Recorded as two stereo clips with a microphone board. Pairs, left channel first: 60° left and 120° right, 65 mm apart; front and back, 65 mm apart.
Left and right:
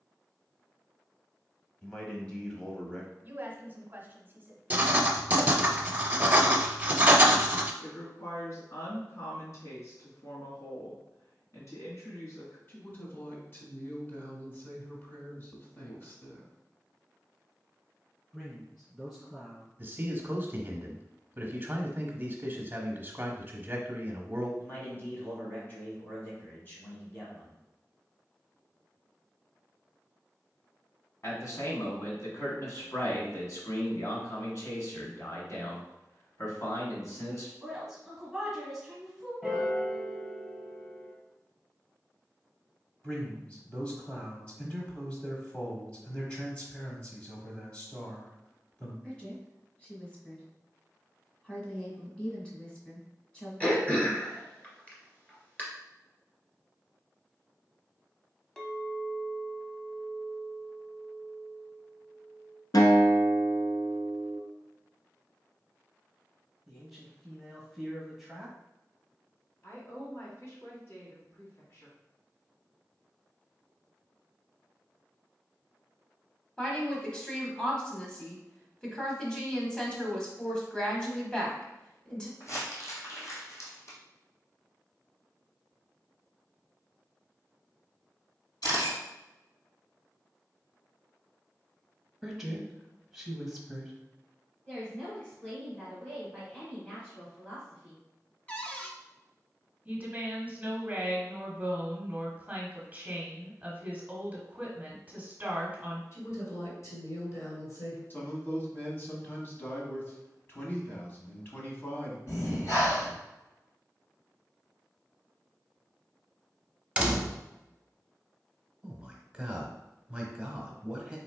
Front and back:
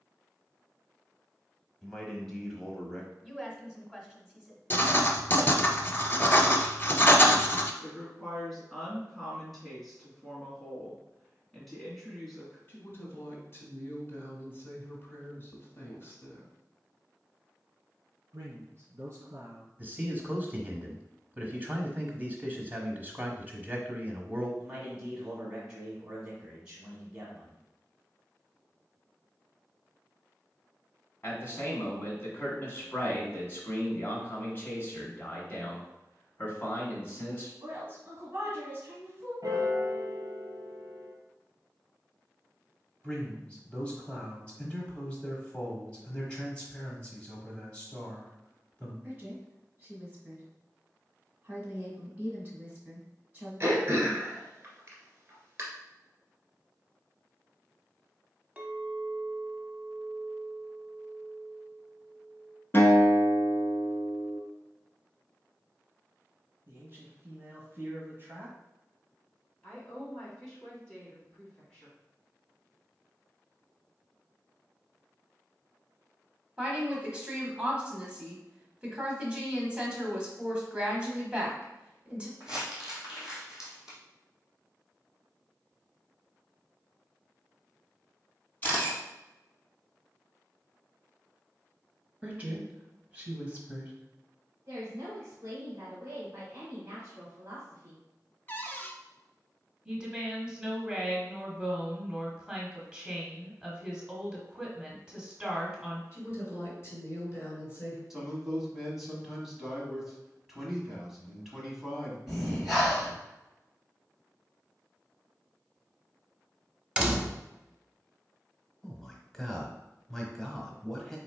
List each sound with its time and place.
1.8 s a man speaking: 70° left, 1.0 m
3.2 s a woman speaking: 100° right, 1.0 m
4.7 s writing: 60° right, 0.7 m
7.8 s a woman speaking: 85° left, 2.5 m
12.7 s a woman speaking: 25° left, 1.3 m
18.3 s a man speaking: 145° left, 2 m
19.8 s a man speaking: 150° right, 1.0 m
24.6 s a man speaking: 110° left, 1.4 m
31.2 s a man speaking: 50° left, 1.7 m
37.6 s a woman speaking: 160° left, 1.8 m
39.4 s a piano: 150° left, 1.2 m
43.0 s a man speaking: 35° left, 1.3 m
49.0 s a woman speaking: 130° left, 1.9 m
53.6 s throat clearing: 130° left, 1.7 m
58.6 s a clink: 130° left, 0.8 m
62.7 s a guitar: 55° left, 0.8 m
66.7 s a man speaking: 155° left, 1.4 m
69.6 s a woman speaking: 70° left, 2 m
76.6 s a woman speaking: 125° left, 1.2 m
82.4 s crumpling: 100° left, 1.8 m
88.6 s a camera shutter: 60° left, 2.5 m
92.2 s a woman speaking: 160° left, 1.2 m
94.7 s a woman speaking: 125° left, 1.8 m
98.5 s a cupboard door: 20° left, 0.6 m
99.8 s a woman speaking: 120° right, 1.2 m
106.1 s a woman speaking: 40° left, 2.5 m
108.1 s a man speaking: 100° left, 1.4 m
112.3 s breathing: 95° left, 2.5 m
117.0 s a door slam: 140° right, 0.7 m
118.8 s a man speaking: 70° right, 1.1 m